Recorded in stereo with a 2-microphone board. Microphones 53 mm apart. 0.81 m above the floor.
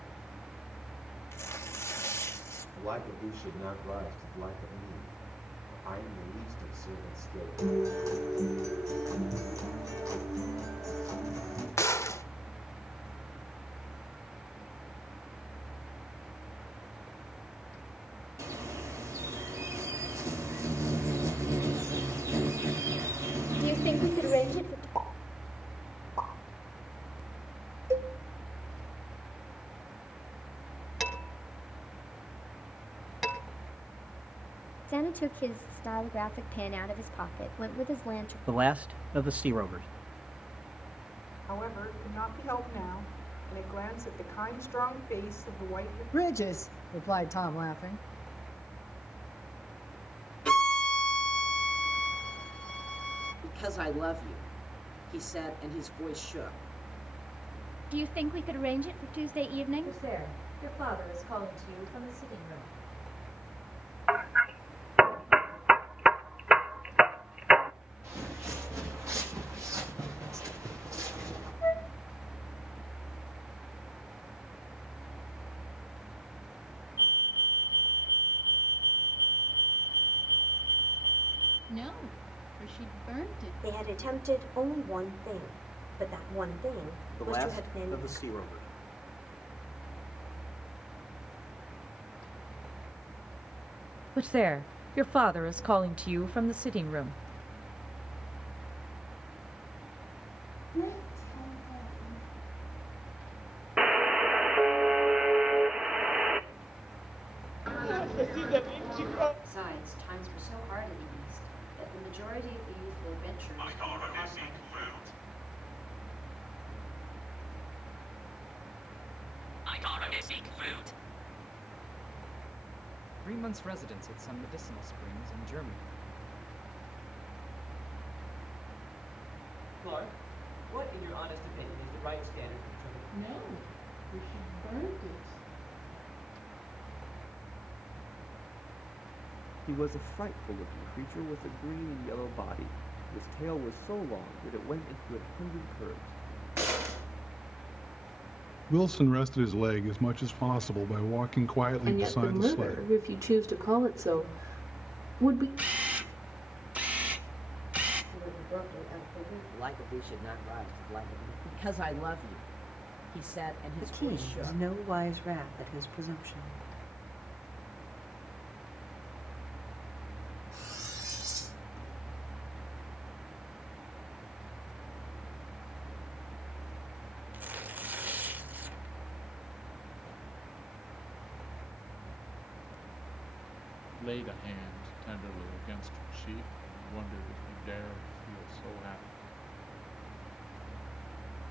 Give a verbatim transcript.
Like of thee should not rise to like of me, for I am the least of servants still. Do you think we could arrange it for Santa took his stylographic pen out of his pocket, went with his lantern. The last of the Sea Rovers. However, it could not be helped now, and a glance at the kind, strong face of the white... Bridges, replied Tom, laughing. Because I love you, he said, and his voice shook. Do you think we could arrange it for Tuesday evening? Who's there? Your father is calling to you from the sitting room. No, for she'd burnt it. They had attempted only one thing, but that one thing the was last to have been of the Sea Rovers. What's there? Your father is calling to you from the sitting room. Great telephone. Besides, times were so hard in the East that the majority of the youthful adventurers were caught by defeat. I got a missing food. Three months' residence at some medicinal springs in Germany. Clark, what, in your honest opinion, is the right standard for determining... No, for she burnt it. He was a frightful-looking creature with a green and yellow body. His tail was so long that it went into a hundred curves. Wilson rested his leg as much as possible by walking quietly and beside yet the, the murder, sled. If you choose to call it so, would be... He went abruptly out of the room. The like of thee should not rise to the like of me. Because I love you, he said, and his voice shook. The king has no wise wrath at his presumption. Laid a hand tenderly against her cheek and wondered if he dared feel so happy.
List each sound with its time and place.
1.3 s tearing paper: 50° left (ahead or behind), 1.4 m
2.8 s a man speaking: 80° right, 8.5 m
7.6 s a guitar: 80° right, 6 m
11.8 s a gunshot: 60° left (ahead or behind), 0.7 m
18.4 s a bird: 70° right (ahead or behind), 2.5 m
23.6 s a woman speaking: 35° left (ahead or behind), 3.5 m
24.9 s a pop: 65° right (ahead or behind), 4 m
27.9 s a cowbell: 55° right (ahead or behind), 0.9 m
31.0 s dishes clattering: 5° right (ahead or behind), 3.5 m
34.9 s a woman speaking: 30° left (ahead or behind), 1.0 m
38.5 s a man speaking: 25° right (ahead or behind), 0.5 m
41.5 s a woman speaking: 50° left (ahead or behind), 3.5 m
46.1 s a man speaking: 60° left (ahead or behind), 0.9 m
50.5 s a violin: 20° left (ahead or behind), 2.5 m
53.4 s a woman speaking: 5° right (ahead or behind), 2.5 m
57.9 s a woman speaking: 30° right (ahead or behind), 0.8 m
59.9 s a woman speaking: 80° right, 9 m
64.1 s hammering: 15° right (ahead or behind), 0.6 m
68.0 s footsteps: 55° right (ahead or behind), 6 m; by 71.5 s 80° right, 6.5 m
71.6 s a flute: 45° left (ahead or behind), 1.0 m
77.0 s a fire alarm: 65° right (ahead or behind), 3 m
81.7 s a woman speaking: 10° right (ahead or behind), 1.9 m
83.6 s a woman speaking: 60° right (ahead or behind), 3 m
87.2 s a man speaking: 70° left (ahead or behind), 1.5 m
94.2 s a woman speaking: 20° right (ahead or behind), 0.6 m
100.7 s a child speaking: 60° left (ahead or behind), 2.5 m
103.8 s a buzzer: 15° right (ahead or behind), 1.1 m
107.7 s laughter: 5° right (ahead or behind), 0.8 m
109.4 s a woman speaking: 35° right (ahead or behind), 7.5 m
113.6 s whispering: 45° right (ahead or behind), 4 m
119.7 s whispering: 10° right (ahead or behind), 0.8 m
123.2 s a man speaking: 5° left (ahead or behind), 1.1 m
129.8 s a man speaking: 45° right (ahead or behind), 5.5 m
133.1 s a woman speaking: 60° right (ahead or behind), 7.5 m
139.7 s a man speaking: 45° left (ahead or behind), 0.9 m
146.6 s a gunshot: 55° right (ahead or behind), 5.5 m
148.7 s a man speaking: 10° left (ahead or behind), 0.5 m
151.9 s a woman speaking: 75° right (ahead or behind), 2 m
155.6 s a camera shutter: 25° right (ahead or behind), 1.6 m
158.1 s a woman speaking: 75° right (ahead or behind), 5.5 m
159.5 s a man speaking: 30° right (ahead or behind), 1.8 m
161.4 s a woman speaking: 25° right (ahead or behind), 1.1 m
163.8 s a woman speaking: 50° right (ahead or behind), 1.6 m
170.5 s cutlery clinking: 70° right (ahead or behind), 10 m
177.3 s tearing paper: 35° right (ahead or behind), 0.7 m
183.9 s a man speaking: 15° left (ahead or behind), 1.3 m